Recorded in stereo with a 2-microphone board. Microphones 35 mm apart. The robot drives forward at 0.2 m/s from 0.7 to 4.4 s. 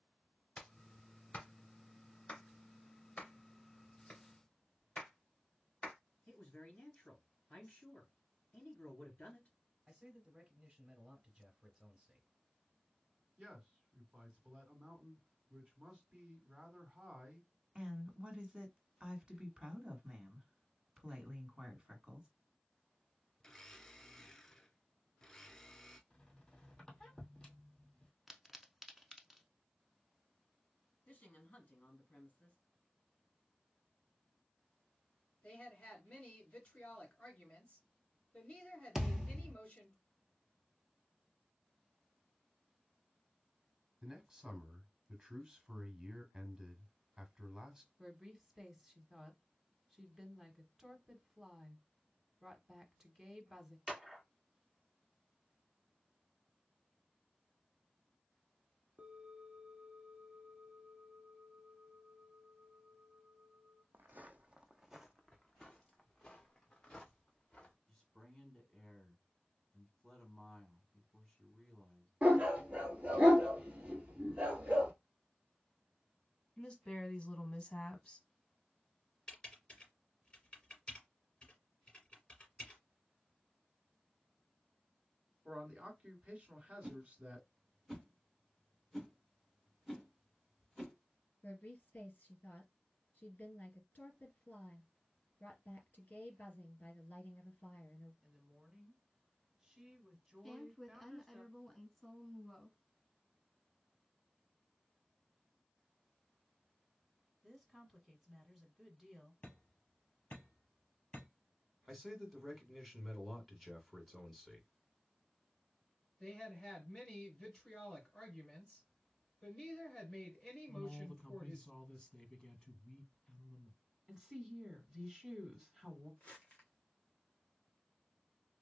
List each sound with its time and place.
0.6 s a clap: 40° left (ahead or behind), 2.5 m; by 6.0 s 35° left (ahead or behind), 3 m
6.3 s a man speaking: 35° left (ahead or behind), 2.5 m
9.9 s a man speaking: 20° right (ahead or behind), 1.6 m
13.4 s a man speaking: 25° right (ahead or behind), 1.9 m
17.8 s a woman speaking: 25° right (ahead or behind), 1.5 m
23.4 s a blender: 15° left (ahead or behind), 0.7 m
26.1 s a squeak: 20° left (ahead or behind), 1.9 m
28.3 s a pop: 10° right (ahead or behind), 0.7 m
31.1 s a woman speaking: 40° left (ahead or behind), 2.5 m
35.4 s a woman speaking: 30° left (ahead or behind), 3 m
39.0 s a thud: 10° right (ahead or behind), 1.1 m
44.0 s a man speaking: 20° right (ahead or behind), 1.2 m
48.0 s a woman speaking: 10° right (ahead or behind), 1.1 m
53.9 s a clap: 5° right (ahead or behind), 1.8 m
59.0 s a bell: 50° right (ahead or behind), 0.8 m
63.9 s footsteps: 70° right (ahead or behind), 0.6 m; by 67.7 s 25° left (ahead or behind), 2.5 m
67.9 s a man speaking: 5° left (ahead or behind), 1.8 m
72.2 s a dog barking: 40° right (ahead or behind), 1.4 m
76.6 s a woman speaking: 25° left (ahead or behind), 1.2 m
79.3 s typing on a keyboard: 25° left (ahead or behind), 3 m
85.5 s a man speaking: 40° right (ahead or behind), 1.7 m
86.8 s a whoosh: centre (ahead or behind), 1.8 m
91.4 s a woman speaking: 50° left (ahead or behind), 2.5 m
98.2 s a woman speaking: 20° right (ahead or behind), 1.1 m
100.4 s a woman speaking: 5° left (ahead or behind), 1.1 m
107.4 s a woman speaking: 5° right (ahead or behind), 1.6 m
109.4 s hammering: 45° left (ahead or behind), 2.5 m
111.9 s a man speaking: centre (ahead or behind), 1.8 m
116.2 s a woman speaking: 20° left (ahead or behind), 2.5 m
120.7 s a man speaking: 25° left (ahead or behind), 1.2 m
124.1 s a woman speaking: 15° right (ahead or behind), 1.6 m
126.2 s crumpling: 35° left (ahead or behind), 1.6 m